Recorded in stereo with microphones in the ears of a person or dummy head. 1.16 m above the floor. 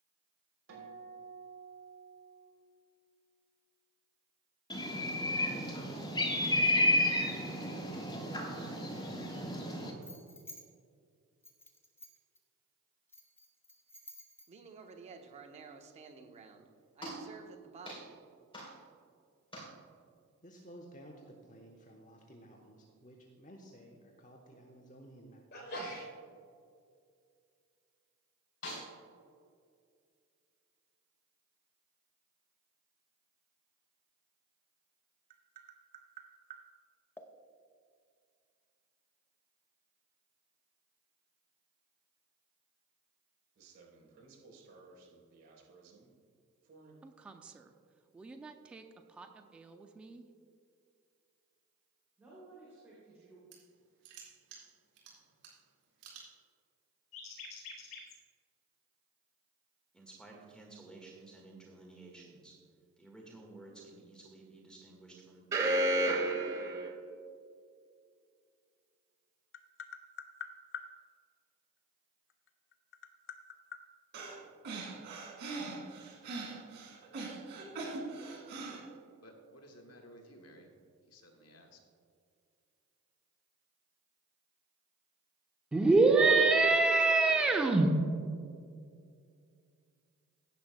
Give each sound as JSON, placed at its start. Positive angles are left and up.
{"t": 0.7, "sound": "a guitar", "side_deg": -80, "distance_m": 3.0}
{"t": 4.7, "sound": "a bird", "side_deg": 30, "distance_m": 1.4}
{"t": 10.0, "sound": "keys jangling", "side_deg": 15, "distance_m": 1.1}
{"t": 14.5, "sound": "a man speaking", "side_deg": -40, "distance_m": 0.9}
{"t": 17.0, "sound": "a clap", "side_deg": 25, "distance_m": 3.5}
{"t": 20.4, "sound": "a man speaking", "side_deg": 30, "distance_m": 0.8}
{"t": 25.5, "sound": "a sneeze", "side_deg": 65, "distance_m": 3.0}
{"t": 28.6, "sound": "a snare drum", "side_deg": 80, "distance_m": 3.0}
{"t": 35.3, "sound": "tapping", "side_deg": -50, "distance_m": 1.0}
{"t": 37.2, "sound": "a pop", "side_deg": 10, "distance_m": 0.6}
{"t": 43.5, "sound": "a man speaking", "side_deg": -55, "distance_m": 4.0}
{"t": 47.0, "sound": "a woman speaking", "side_deg": -15, "distance_m": 0.5}
{"t": 52.2, "sound": "a man speaking", "side_deg": -15, "distance_m": 3.0}
{"t": 53.5, "sound": "crushing", "side_deg": -70, "distance_m": 3.0}
{"t": 57.1, "sound": "a bird", "side_deg": 75, "distance_m": 1.3}
{"t": 59.9, "sound": "a man speaking", "side_deg": 0, "distance_m": 1.5}
{"t": 65.5, "sound": "an alarm", "side_deg": -15, "distance_m": 1.6}
{"t": 69.5, "sound": "tapping", "side_deg": 70, "distance_m": 0.6}
{"t": 74.1, "sound": "breathing", "side_deg": -65, "distance_m": 2.5}
{"t": 79.2, "sound": "a man speaking", "side_deg": 75, "distance_m": 1.5}
{"t": 85.7, "sound": "a scream", "side_deg": -10, "distance_m": 0.8}